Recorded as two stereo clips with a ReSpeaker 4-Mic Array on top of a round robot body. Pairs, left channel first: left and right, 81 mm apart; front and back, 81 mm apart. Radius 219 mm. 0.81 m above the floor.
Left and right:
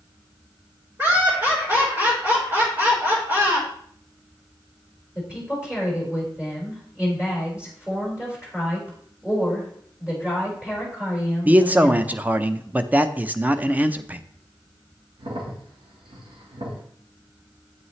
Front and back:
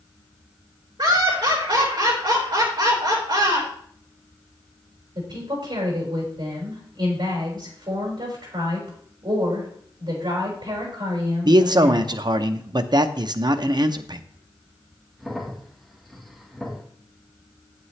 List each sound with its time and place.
1.0 s laughter: 155° right, 4.5 m
5.2 s a woman speaking: 165° right, 5 m
11.4 s a man speaking: 160° right, 0.8 m
15.2 s a crack: 90° right, 1.7 m